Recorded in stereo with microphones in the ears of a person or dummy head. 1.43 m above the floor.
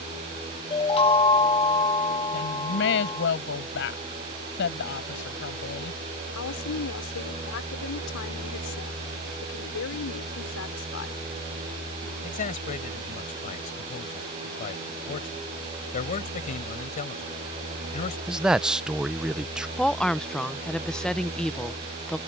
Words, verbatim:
Then you may as well go back, said the officer grumpily. Allison and Wesley went back within the time they had set, looking very meek and satisfied. Exasperated at the much spike's composure defied proportion, their words became unintelligible. In response, was that story really true? Paul Armstrong had a besetting evil, the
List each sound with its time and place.
0.7 s a chime: 35° left (ahead or behind)
2.3 s a woman speaking: 65° left (ahead or behind)
6.3 s a woman speaking: 85° left
12.2 s a man speaking: 40° left (ahead or behind)
18.3 s a man speaking: 10° right (ahead or behind)
19.8 s a woman speaking: centre (ahead or behind)